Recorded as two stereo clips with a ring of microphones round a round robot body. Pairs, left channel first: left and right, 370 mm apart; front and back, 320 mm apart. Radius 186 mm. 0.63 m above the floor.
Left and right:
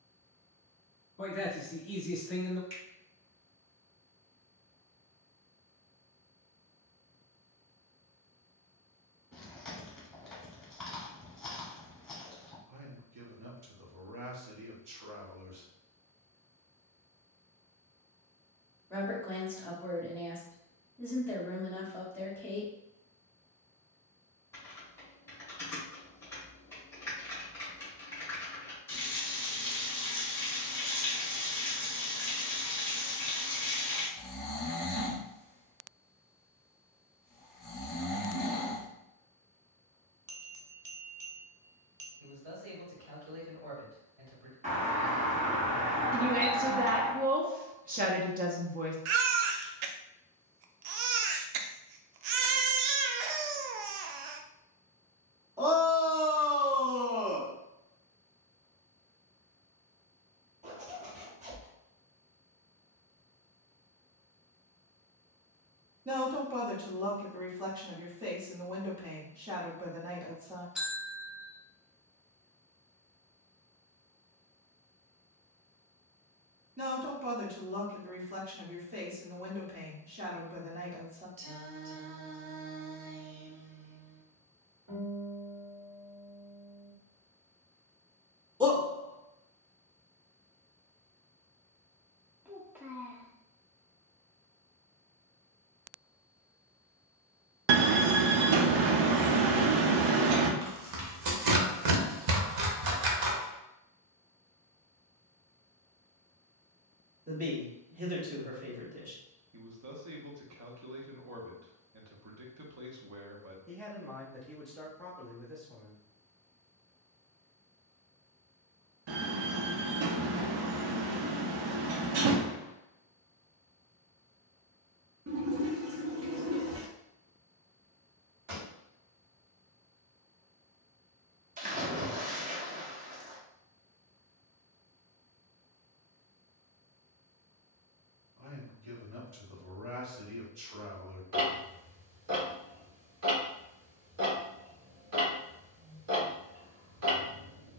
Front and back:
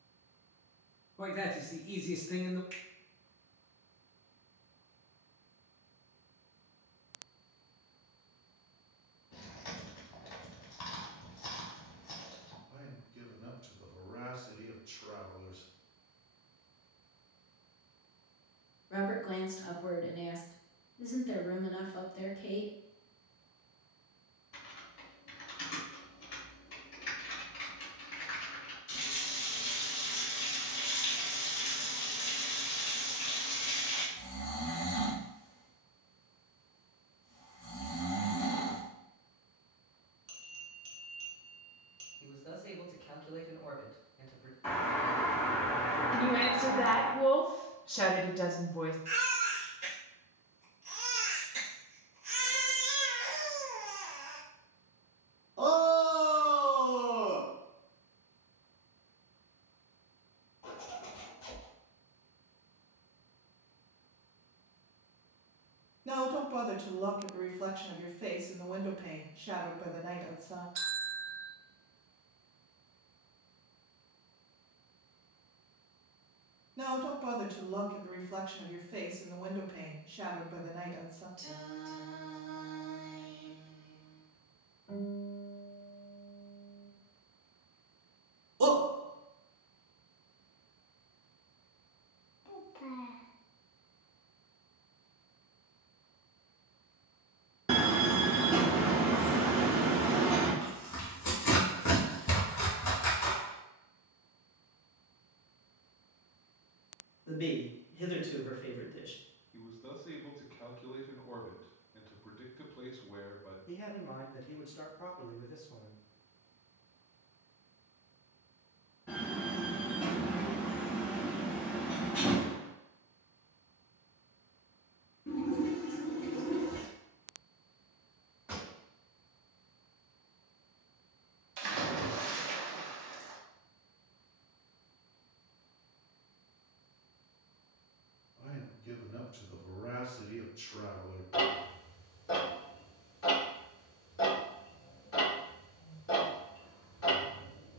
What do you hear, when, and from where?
1.2 s a man speaking: 70° left, 1.3 m
2.7 s a finger snap: 85° right, 1.7 m
9.3 s chewing: straight ahead, 1.1 m
12.7 s a man speaking: 120° right, 1.0 m
18.9 s a woman speaking: 10° left, 1.3 m
24.5 s typing on a keyboard: 5° left, 1.4 m
28.9 s a running tap: 5° left, 1.3 m
34.2 s snoring: 25° left, 1.8 m
40.3 s a bell: 130° right, 0.7 m
42.2 s a man speaking: 70° right, 1.8 m
44.6 s a doorbell: 45° right, 1.1 m
46.1 s a woman speaking: 55° right, 0.6 m
49.0 s a baby crying: 105° right, 0.5 m
55.6 s a shout: 165° right, 1.2 m
60.6 s a zipper: 20° right, 0.8 m
66.0 s a woman speaking: 150° right, 1.1 m
70.8 s a bell: 175° right, 1.1 m
76.8 s a woman speaking: 130° right, 1.2 m
81.4 s singing: 135° right, 0.7 m
84.9 s a guitar: 55° right, 1.7 m
88.6 s a shout: 165° right, 1.3 m
92.5 s a child speaking: 5° right, 0.6 m
97.7 s a door slam: 105° right, 0.6 m
100.6 s tearing paper: 50° right, 0.8 m
107.3 s a man speaking: 20° right, 1.4 m
109.5 s a man speaking: 80° right, 0.8 m
113.7 s a man speaking: straight ahead, 1.0 m
119.1 s a door slam: 85° right, 0.6 m
125.3 s a splash: 50° right, 0.9 m
128.5 s a pop: 95° right, 1.4 m
131.6 s a splash: 160° right, 0.7 m
138.4 s a man speaking: 60° right, 1.6 m
141.3 s ticking: 55° right, 1.9 m